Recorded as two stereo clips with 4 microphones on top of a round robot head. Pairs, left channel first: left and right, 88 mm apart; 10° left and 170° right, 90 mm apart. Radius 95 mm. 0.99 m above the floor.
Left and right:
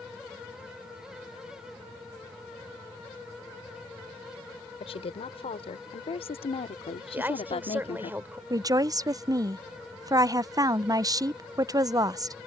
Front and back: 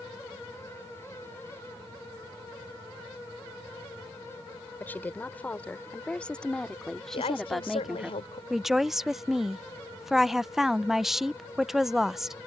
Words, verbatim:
But she did not falter, and very systematically she set about making her. Rejoice with me, for I have found my sheep which was lost.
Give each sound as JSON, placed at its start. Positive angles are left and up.
{"t": 4.8, "sound": "a woman speaking", "azimuth_deg": 80}
{"t": 7.1, "sound": "a woman speaking", "azimuth_deg": -20}
{"t": 8.5, "sound": "a woman speaking", "azimuth_deg": -85}